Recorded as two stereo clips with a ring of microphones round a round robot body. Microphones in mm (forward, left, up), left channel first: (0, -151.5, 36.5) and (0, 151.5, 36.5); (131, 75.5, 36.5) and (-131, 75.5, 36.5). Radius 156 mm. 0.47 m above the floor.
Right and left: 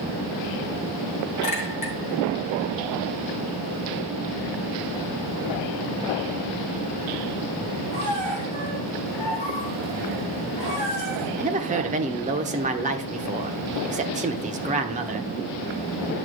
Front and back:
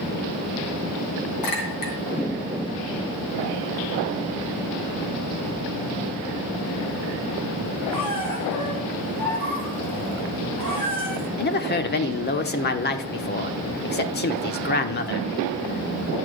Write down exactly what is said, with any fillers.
I never heard of any Lois in my life before, except Timothy's grandmother.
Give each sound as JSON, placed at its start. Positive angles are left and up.
{"t": 1.4, "sound": "a clink", "azimuth_deg": -20, "distance_m": 3.0}
{"t": 7.9, "sound": "a squeak", "azimuth_deg": 35, "distance_m": 5.0}
{"t": 11.4, "sound": "a woman speaking", "azimuth_deg": 30, "distance_m": 0.9}